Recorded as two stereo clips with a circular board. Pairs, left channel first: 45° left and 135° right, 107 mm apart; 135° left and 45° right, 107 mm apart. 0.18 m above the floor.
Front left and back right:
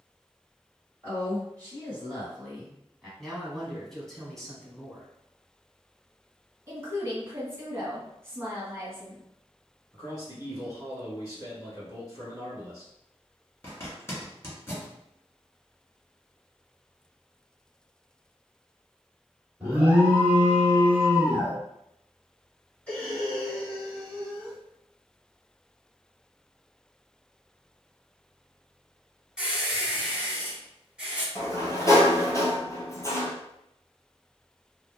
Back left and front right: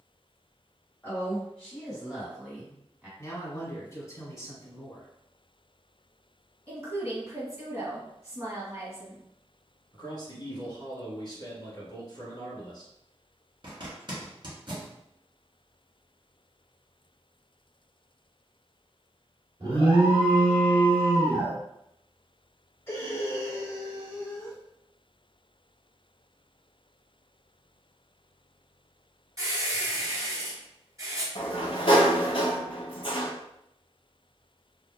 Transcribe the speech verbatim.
Oh, she is lovely. Now I wonder if you'll tell me something more. Including Prince Udo, smiled Hyacinth. Across the evil hollow we sped like a bolt from an arbalest.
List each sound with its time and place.
1.0 s a woman speaking: 85° left, 1.8 m; by 3.1 s 60° right, 1.7 m
3.2 s a man speaking: 125° left, 1.1 m
6.7 s a woman speaking: 85° right, 1.4 m
9.9 s a man speaking: 90° left, 1.8 m
13.6 s a zipper: 20° right, 1.5 m
19.6 s an alarm: 60° right, 1.5 m
22.9 s breathing: 110° left, 1.2 m
29.4 s a squeak: 60° right, 1.2 m
31.4 s a sliding door: 105° left, 0.8 m